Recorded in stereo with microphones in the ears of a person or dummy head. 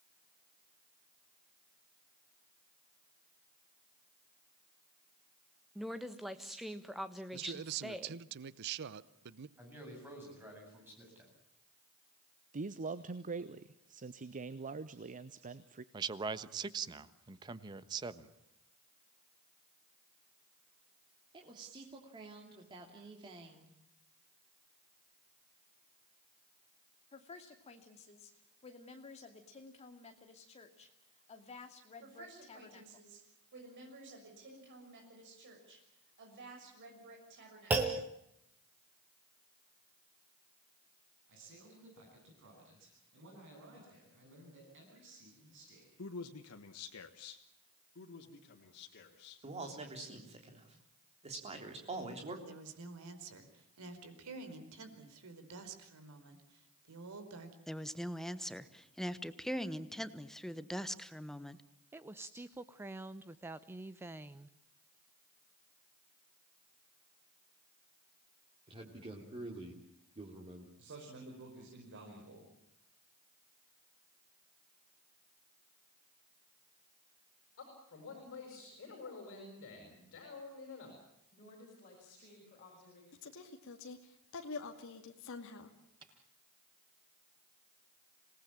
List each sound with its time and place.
5.8 s a woman speaking: 5° right (ahead or behind), 1.4 m
7.3 s a man speaking: 60° right (ahead or behind), 0.8 m
9.6 s a man speaking: 10° right (ahead or behind), 8.5 m
12.5 s a man speaking: 40° right (ahead or behind), 0.7 m
15.9 s a man speaking: 25° right (ahead or behind), 1.2 m
21.3 s a woman speaking: 25° right (ahead or behind), 2.5 m
27.1 s a woman speaking: 30° left (ahead or behind), 2.5 m
32.0 s a woman speaking: 60° right (ahead or behind), 6.5 m
37.7 s a clunk: 5° right (ahead or behind), 1.0 m
41.3 s a man speaking: 60° right (ahead or behind), 8.5 m
46.0 s a man speaking: 75° left (ahead or behind), 1.5 m
48.0 s a man speaking: 65° left (ahead or behind), 2.5 m
49.4 s a man speaking: 30° right (ahead or behind), 3.5 m
52.5 s a woman speaking: 80° right, 4.5 m
57.7 s a woman speaking: centre (ahead or behind), 1.2 m
61.9 s a woman speaking: 15° right (ahead or behind), 0.7 m
68.7 s a man speaking: 25° right (ahead or behind), 3 m
70.8 s a man speaking: 60° right (ahead or behind), 5.5 m
77.6 s a man speaking: 55° left (ahead or behind), 7.5 m
81.3 s a woman speaking: 40° left (ahead or behind), 6.5 m
83.1 s a woman speaking: 70° left (ahead or behind), 2.5 m
86.0 s tapping: 25° right (ahead or behind), 5.5 m